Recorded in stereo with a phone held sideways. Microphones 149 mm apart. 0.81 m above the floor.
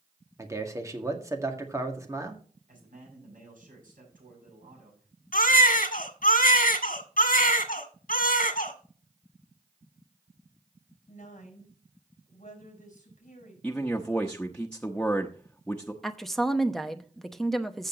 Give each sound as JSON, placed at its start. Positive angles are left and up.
{"t": 0.4, "sound": "a man speaking", "side_deg": -20, "distance_m": 1.8}
{"t": 2.7, "sound": "a man speaking", "side_deg": -85, "distance_m": 7.0}
{"t": 5.3, "sound": "a baby crying", "side_deg": 80, "distance_m": 1.7}
{"t": 11.1, "sound": "a woman speaking", "side_deg": 60, "distance_m": 5.5}
{"t": 13.6, "sound": "a man speaking", "side_deg": 10, "distance_m": 0.8}
{"t": 16.0, "sound": "a woman speaking", "side_deg": 0, "distance_m": 0.9}